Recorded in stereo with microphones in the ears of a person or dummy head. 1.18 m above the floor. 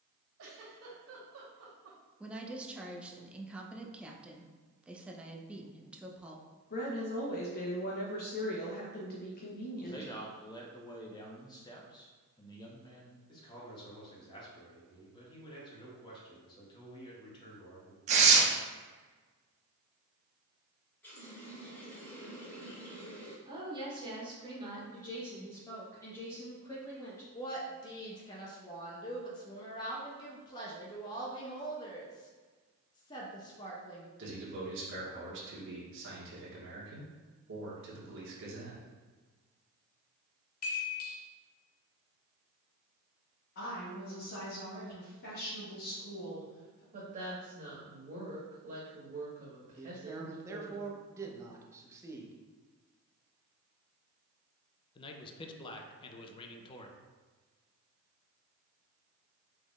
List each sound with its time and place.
0.4 s a giggle: 75° right (ahead or behind), 1.2 m
2.2 s a woman speaking: 5° right (ahead or behind), 0.7 m
6.7 s a woman speaking: 50° left (ahead or behind), 0.9 m
9.8 s a man speaking: 20° left (ahead or behind), 0.6 m
13.3 s a man speaking: 25° left (ahead or behind), 1.9 m
18.1 s tearing paper: 40° right (ahead or behind), 1.1 m
21.0 s a running tap: 10° left (ahead or behind), 1.9 m
23.4 s a woman speaking: 25° right (ahead or behind), 1.8 m
24.9 s a woman speaking: 15° left (ahead or behind), 0.9 m
27.3 s a woman speaking: 20° left (ahead or behind), 0.6 m
34.2 s a man speaking: 65° right (ahead or behind), 1.5 m
40.6 s a chime: 45° left (ahead or behind), 0.6 m
43.5 s a woman speaking: 60° left (ahead or behind), 1.9 m
46.9 s a woman speaking: 40° right (ahead or behind), 1.6 m
49.8 s a man speaking: 15° right (ahead or behind), 0.8 m
55.0 s a man speaking: 25° left (ahead or behind), 0.5 m